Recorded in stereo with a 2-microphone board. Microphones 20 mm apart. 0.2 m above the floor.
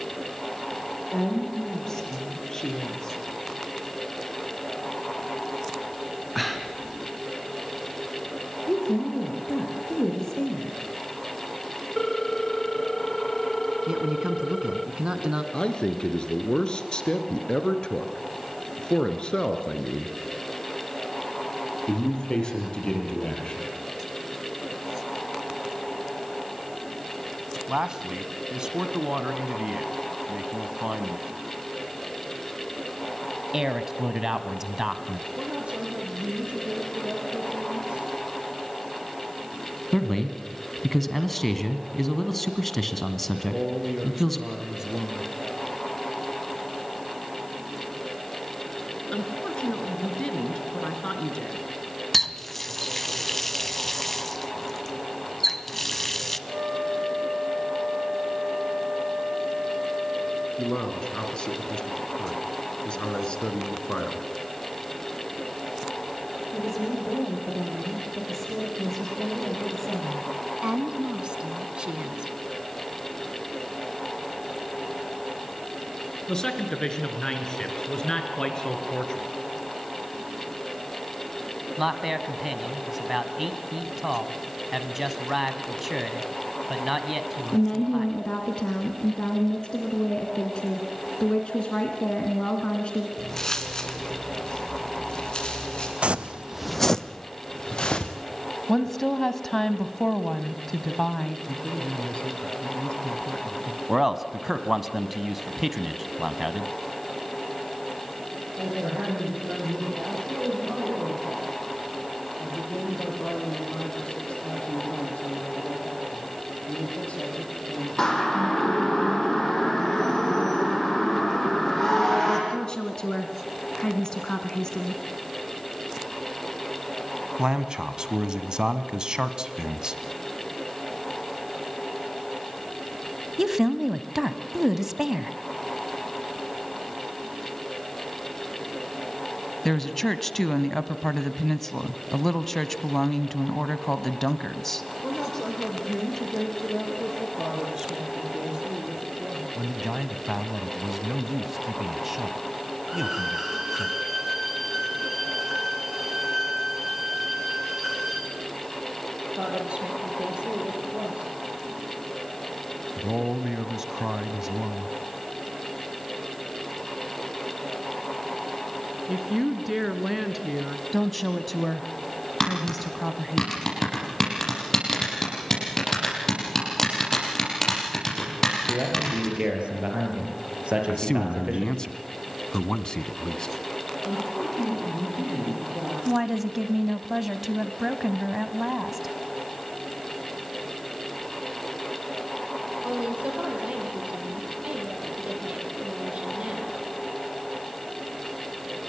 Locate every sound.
1.1 s a woman speaking: 25° left (ahead or behind), 5.5 m; by 3.2 s 35° left (ahead or behind), 5 m
6.3 s breathing: centre (ahead or behind), 2.5 m
8.7 s a woman speaking: 40° left (ahead or behind), 4.5 m
12.0 s a ringtone: 25° left (ahead or behind), 0.6 m
13.9 s a man speaking: 45° right (ahead or behind), 2.5 m
15.5 s a man speaking: 50° left (ahead or behind), 2.5 m
21.9 s a man speaking: 50° left (ahead or behind), 5.5 m
27.7 s a man speaking: 35° right (ahead or behind), 1.6 m
33.5 s a man speaking: 20° right (ahead or behind), 1.3 m
35.4 s a woman speaking: 65° right (ahead or behind), 5.5 m
39.9 s a man speaking: 10° left (ahead or behind), 1.8 m
43.4 s a man speaking: 30° right (ahead or behind), 4.5 m
49.1 s a woman speaking: 50° left (ahead or behind), 3 m
52.1 s a running tap: 15° left (ahead or behind), 1.0 m
56.5 s a flute: 80° right, 6 m
60.6 s a man speaking: 50° left (ahead or behind), 3 m
66.5 s a woman speaking: 10° left (ahead or behind), 7 m
70.6 s a woman speaking: 45° right (ahead or behind), 2.0 m
76.3 s a man speaking: 35° left (ahead or behind), 3.5 m
81.8 s a man speaking: 10° right (ahead or behind), 1.6 m
87.5 s a woman speaking: 60° left (ahead or behind), 2.5 m
93.2 s footsteps: 25° left (ahead or behind), 3 m; by 95.9 s 50° left (ahead or behind), 6 m
96.0 s footsteps: 85° right, 0.9 m; by 98.1 s 50° left (ahead or behind), 2.5 m
98.7 s a woman speaking: 20° left (ahead or behind), 1.4 m
101.5 s a man speaking: 60° left (ahead or behind), 3 m
103.9 s a man speaking: 10° right (ahead or behind), 1.4 m
108.6 s a man speaking: 75° right (ahead or behind), 8 m
112.4 s a man speaking: 65° left (ahead or behind), 6.5 m
118.0 s a siren: 30° left (ahead or behind), 6.5 m; by 122.4 s 20° left (ahead or behind), 8 m
122.5 s a woman speaking: 45° left (ahead or behind), 1.8 m
127.4 s a man speaking: 35° right (ahead or behind), 1.5 m
133.4 s a woman speaking: 15° right (ahead or behind), 1.1 m
139.7 s a woman speaking: 20° left (ahead or behind), 1.1 m
145.0 s a woman speaking: 25° left (ahead or behind), 5 m
147.4 s a woman speaking: 35° right (ahead or behind), 5.5 m
149.6 s a man speaking: 10° right (ahead or behind), 1.7 m
152.9 s a violin: 15° right (ahead or behind), 3 m
159.4 s a woman speaking: 60° right (ahead or behind), 4.5 m
163.0 s a man speaking: 20° right (ahead or behind), 1.1 m
169.1 s a woman speaking: centre (ahead or behind), 2 m
170.9 s a woman speaking: 5° left (ahead or behind), 1.1 m
172.4 s tapping: 25° left (ahead or behind), 6.5 m
178.7 s a man speaking: 60° right (ahead or behind), 5 m
180.9 s a man speaking: 45° left (ahead or behind), 1.3 m
184.0 s a woman speaking: 15° right (ahead or behind), 6.5 m
186.1 s a woman speaking: 10° right (ahead or behind), 1.0 m
192.8 s a woman speaking: 60° right (ahead or behind), 5.5 m